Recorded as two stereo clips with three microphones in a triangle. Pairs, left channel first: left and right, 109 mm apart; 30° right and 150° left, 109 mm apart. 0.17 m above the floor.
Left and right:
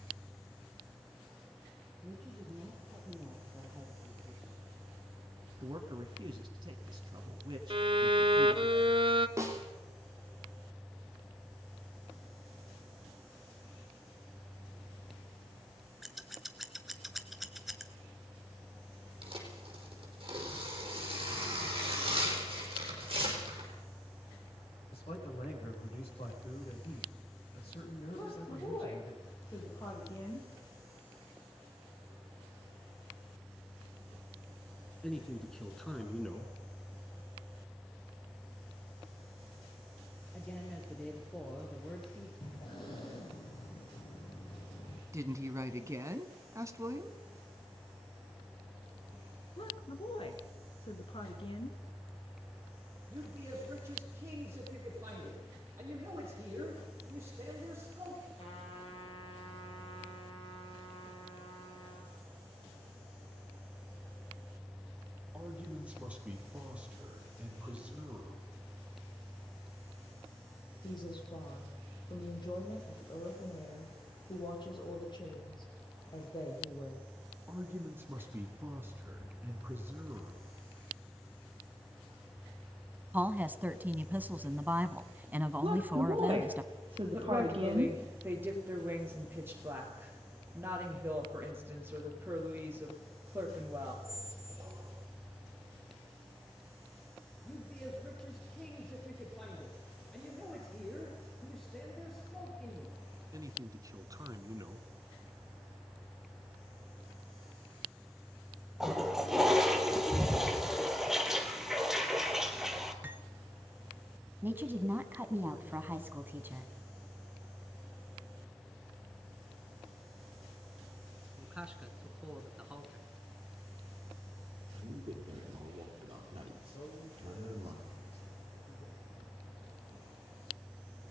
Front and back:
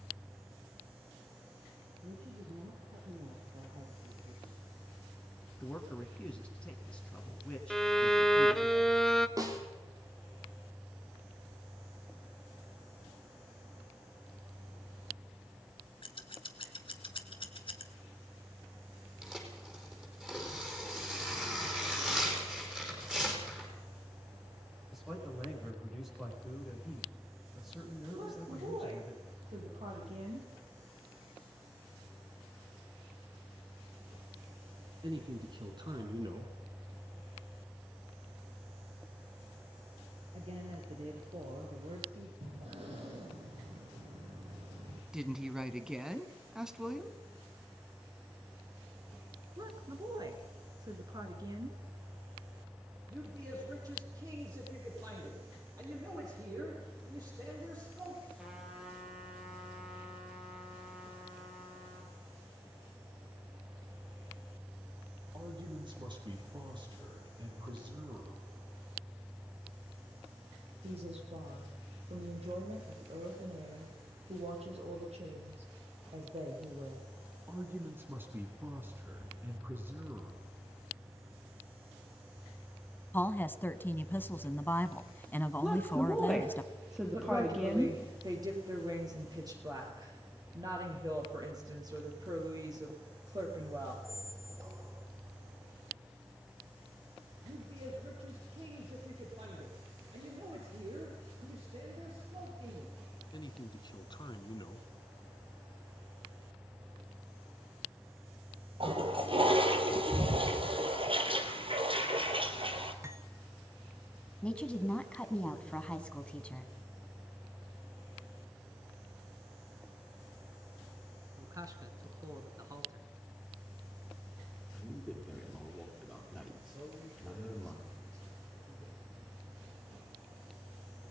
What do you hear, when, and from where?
2.0 s a woman speaking: straight behind, 4.5 m
5.6 s a man speaking: 105° right, 1.9 m
7.7 s a violin: 115° right, 0.7 m
9.4 s a snare drum: 155° right, 3.5 m
16.0 s scissors: straight ahead, 1.4 m
19.2 s tearing paper: 125° right, 5 m
24.9 s a man speaking: 65° left, 7.5 m
28.1 s a woman speaking: 150° left, 7 m
35.0 s a man speaking: 175° left, 2 m
40.3 s a man speaking: 170° left, 3.5 m
42.4 s breathing: 130° left, 7.5 m
45.1 s a woman speaking: 130° right, 1.3 m
49.6 s a woman speaking: 110° left, 3 m
53.1 s a man speaking: 155° right, 7.5 m
58.4 s a trumpet: 65° left, 4 m
65.3 s a man speaking: 170° right, 5 m
70.8 s a woman speaking: 135° left, 6 m
77.5 s a man speaking: 150° right, 2 m
83.1 s a woman speaking: 55° right, 1.0 m
85.6 s a woman speaking: 125° right, 4 m
87.1 s a woman speaking: 160° right, 5 m
94.0 s a squeak: 150° right, 2 m
97.4 s a man speaking: 175° left, 4.5 m
103.3 s a man speaking: 50° right, 1.4 m
108.8 s a toilet flushing: 175° right, 1.9 m
113.0 s cutlery clinking: 155° right, 0.9 m
114.4 s a woman speaking: 85° right, 1.6 m
121.4 s a man speaking: 165° right, 2 m
124.7 s a man speaking: 125° right, 4.5 m
126.7 s a man speaking: 90° left, 4 m